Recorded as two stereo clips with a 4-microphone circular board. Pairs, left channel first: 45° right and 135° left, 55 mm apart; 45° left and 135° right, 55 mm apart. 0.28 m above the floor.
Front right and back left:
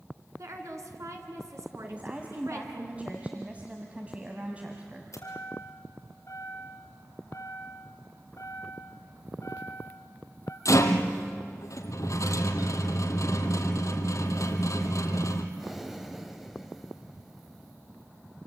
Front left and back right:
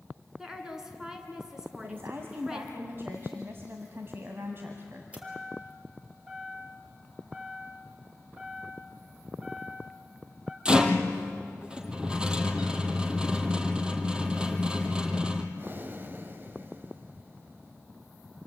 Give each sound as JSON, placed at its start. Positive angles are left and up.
{"t": 0.4, "sound": "a woman speaking", "azimuth_deg": 145, "distance_m": 3.5}
{"t": 1.8, "sound": "a woman speaking", "azimuth_deg": -165, "distance_m": 2.0}
{"t": 5.1, "sound": "a chime", "azimuth_deg": -65, "distance_m": 4.0}
{"t": 10.7, "sound": "a rattle", "azimuth_deg": -60, "distance_m": 1.8}
{"t": 15.6, "sound": "breathing", "azimuth_deg": -140, "distance_m": 1.6}